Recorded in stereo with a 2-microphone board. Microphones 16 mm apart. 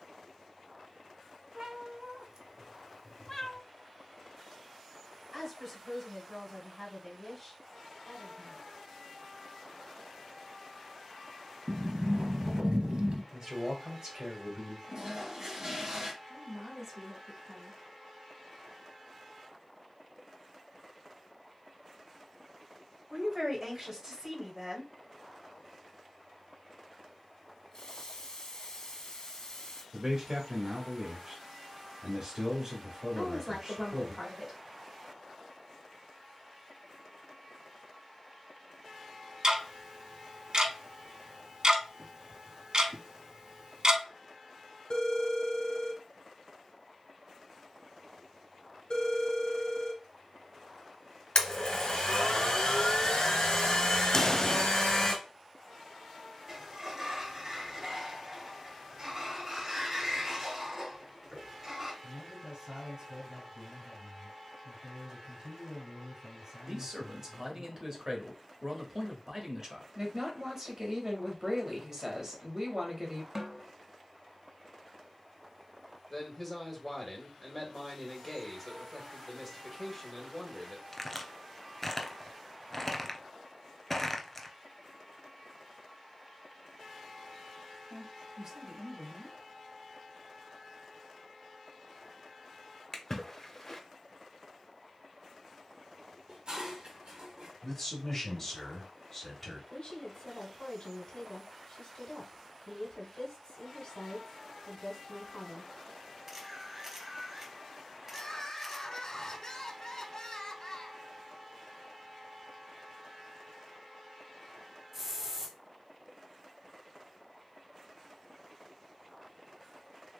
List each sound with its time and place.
1.6 s a cat meowing: 60° right (ahead or behind), 1.3 m; by 3.6 s 35° left (ahead or behind), 0.6 m
5.3 s a woman speaking: centre (ahead or behind), 1.1 m
11.7 s a sliding door: 70° right (ahead or behind), 0.5 m
13.3 s a man speaking: 40° right (ahead or behind), 1.5 m
14.9 s a toilet flushing: 40° right (ahead or behind), 2 m
16.2 s a woman speaking: 20° right (ahead or behind), 1.1 m
23.1 s a woman speaking: 25° right (ahead or behind), 1.6 m
27.7 s a running tap: 45° left (ahead or behind), 1.0 m
29.9 s a man speaking: 30° right (ahead or behind), 1.1 m
33.1 s a woman speaking: 20° right (ahead or behind), 1.1 m
39.4 s ticking: 50° right (ahead or behind), 0.8 m
44.9 s a phone ringing: 70° left (ahead or behind), 1.4 m
51.4 s a blender: 55° left (ahead or behind), 1.8 m
54.1 s a pop: 30° left (ahead or behind), 0.5 m
56.5 s a sliding door: 30° right (ahead or behind), 1.0 m
62.0 s a man speaking: 35° right (ahead or behind), 2 m
66.7 s a man speaking: 30° right (ahead or behind), 1.0 m
70.0 s a woman speaking: 35° right (ahead or behind), 1.4 m
73.3 s a snare drum: 25° right (ahead or behind), 0.7 m
76.1 s a man speaking: 5° left (ahead or behind), 1.4 m
80.9 s a crack: 10° left (ahead or behind), 0.7 m
87.9 s a woman speaking: 30° right (ahead or behind), 1.0 m
92.9 s a splash: 20° left (ahead or behind), 0.8 m
96.3 s dishes clattering: 60° right (ahead or behind), 1.3 m
97.6 s a man speaking: 10° left (ahead or behind), 1.9 m
99.7 s a woman speaking: 55° left (ahead or behind), 1.5 m
106.3 s a camera shutter: 25° right (ahead or behind), 1.1 m
108.0 s crying: 40° left (ahead or behind), 0.6 m
114.9 s a hiss: 10° right (ahead or behind), 0.9 m